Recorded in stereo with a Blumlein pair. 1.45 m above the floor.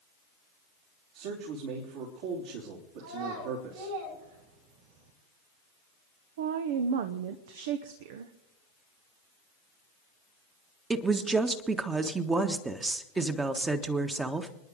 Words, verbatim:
Search was made for a cold chisel, but to no purpose. Why a monument to Shakespeare? It was just because he was this, Isabel said to herself,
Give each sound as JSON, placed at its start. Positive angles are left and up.
{"t": 1.1, "sound": "a man speaking", "azimuth_deg": -50, "distance_m": 3.5}
{"t": 3.0, "sound": "a child speaking", "azimuth_deg": -50, "distance_m": 5.5}
{"t": 6.4, "sound": "a woman speaking", "azimuth_deg": -55, "distance_m": 1.1}
{"t": 10.9, "sound": "a woman speaking", "azimuth_deg": -15, "distance_m": 1.4}